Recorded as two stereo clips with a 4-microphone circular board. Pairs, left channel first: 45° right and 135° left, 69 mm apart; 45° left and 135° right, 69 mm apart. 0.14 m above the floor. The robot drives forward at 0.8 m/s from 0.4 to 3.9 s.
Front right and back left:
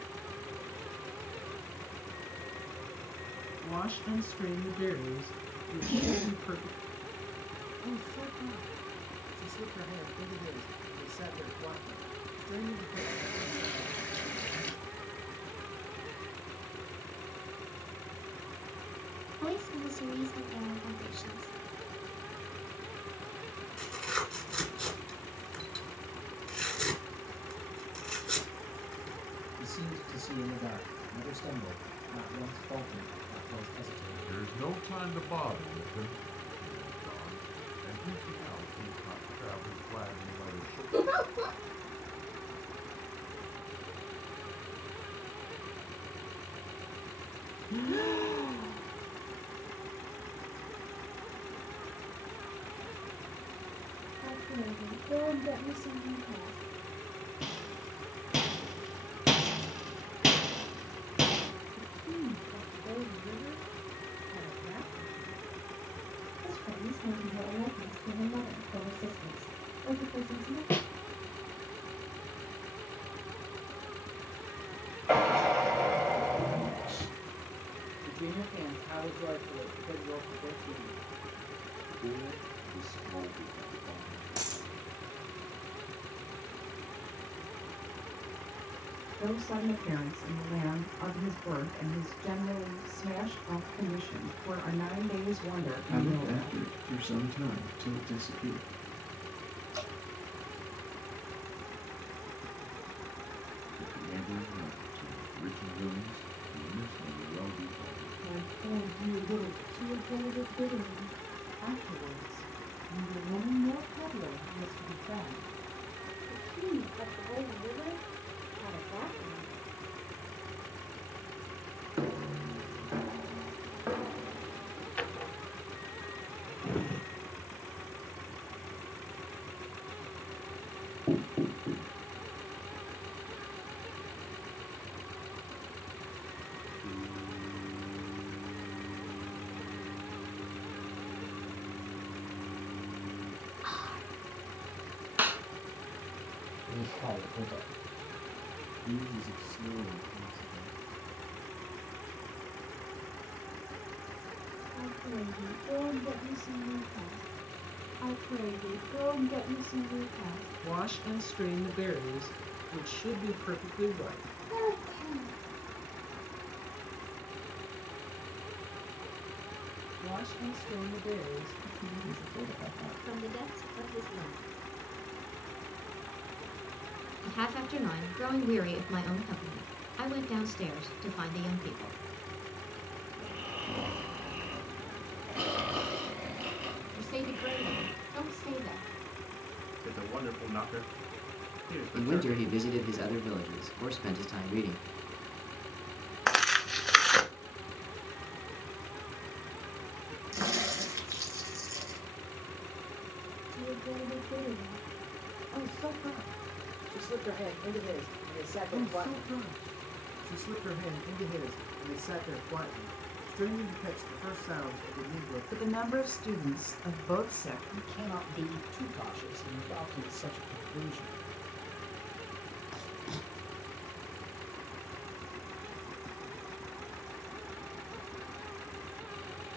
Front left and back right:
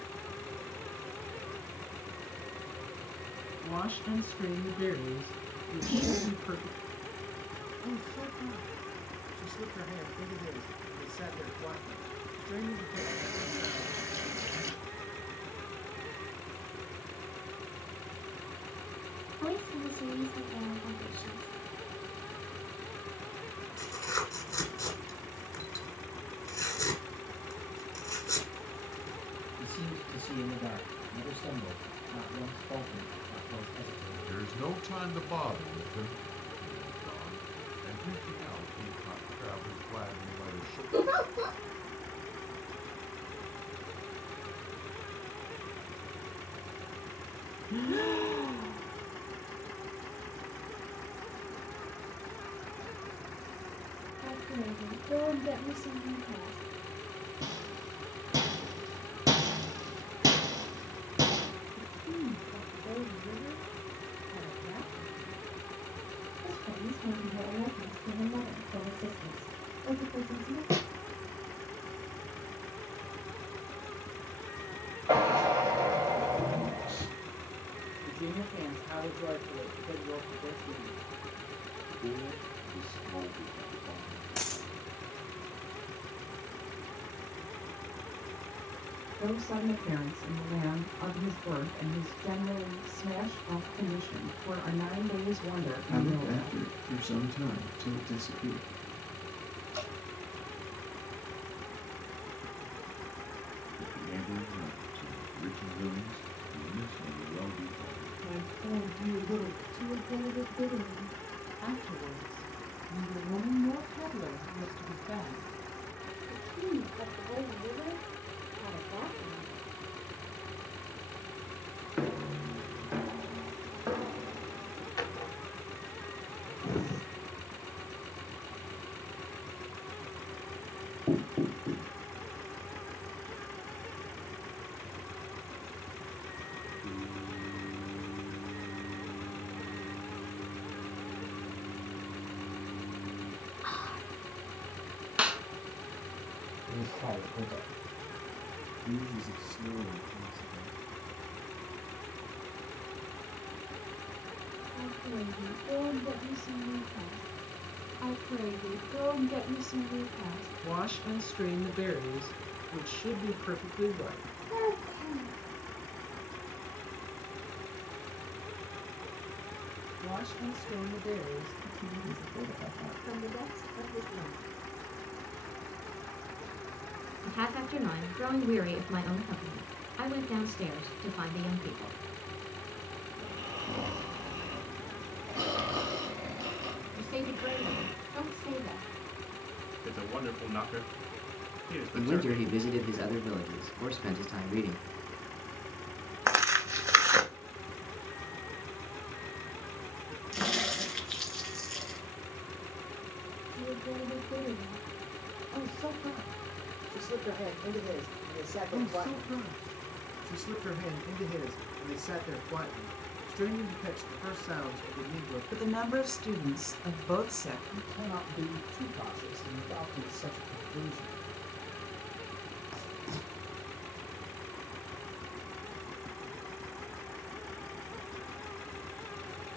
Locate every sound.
3.6 s a woman speaking: straight ahead, 1.5 m; by 6.7 s 5° left, 1.4 m
5.7 s a zipper: 160° right, 1.2 m
7.8 s a man speaking: 120° left, 1.7 m
13.0 s a running tap: 110° right, 1.5 m
19.4 s a woman speaking: 25° left, 1.1 m
23.8 s tearing paper: 35° left, 2.5 m
29.6 s a man speaking: 105° left, 4 m
34.3 s a man speaking: 40° right, 1.1 m
40.9 s a giggle: 165° right, 4.5 m
47.7 s a gasp: straight ahead, 0.7 m
54.2 s a woman speaking: 135° left, 3.5 m
57.4 s a rattle: 140° right, 2.5 m
61.8 s a woman speaking: 65° left, 2.0 m
66.4 s a woman speaking: 125° right, 2.5 m
70.7 s a snare drum: 100° right, 1.1 m
75.1 s a drill: 135° right, 5.5 m
78.0 s a woman speaking: 175° right, 4 m
82.0 s a man speaking: 115° left, 3.5 m
84.4 s a dropped coin: 125° left, 1.8 m
89.2 s a woman speaking: 140° right, 3.5 m
95.9 s a man speaking: 85° left, 2.5 m
99.7 s dripping: straight behind, 3.5 m
103.8 s a man speaking: 95° left, 1.6 m
108.2 s a man speaking: 140° left, 3.5 m
109.7 s a woman speaking: 135° right, 4.5 m
111.6 s a woman speaking: 110° left, 1.9 m
116.3 s a woman speaking: 145° right, 5.5 m
122.0 s footsteps: 135° left, 1.6 m; by 124.9 s 155° right, 2.5 m
125.0 s a drawer: 25° left, 0.8 m
131.1 s knocking: 150° right, 4.5 m
136.8 s singing: 35° left, 2.0 m
143.6 s whispering: 80° left, 1.5 m
145.2 s a snare drum: 170° left, 0.8 m
146.7 s a man speaking: 140° right, 4 m
148.8 s a man speaking: 155° left, 1.8 m
154.8 s a woman speaking: 140° right, 3.5 m
158.0 s a woman speaking: 65° right, 1.1 m
160.6 s a woman speaking: 5° left, 1.2 m
164.5 s a child speaking: straight behind, 3.5 m
170.0 s a woman speaking: 150° left, 3 m
171.6 s a woman speaking: 120° right, 5 m
173.1 s a woman speaking: 45° left, 1.5 m
177.2 s a woman speaking: 110° right, 1.4 m
183.1 s snoring: 155° right, 3 m
186.9 s a woman speaking: 110° right, 1.5 m
189.8 s a man speaking: 150° left, 1.5 m
191.9 s a man speaking: 140° right, 1.3 m
196.3 s tearing paper: 130° right, 0.6 m
200.3 s a crack: 125° left, 2.5 m
203.5 s a woman speaking: 100° left, 3 m
205.5 s a man speaking: 150° right, 5.5 m
208.7 s a man speaking: 155° left, 2 m
215.5 s a woman speaking: 25° right, 1.1 m
217.7 s a man speaking: 130° right, 4.5 m
222.7 s writing: 150° right, 2 m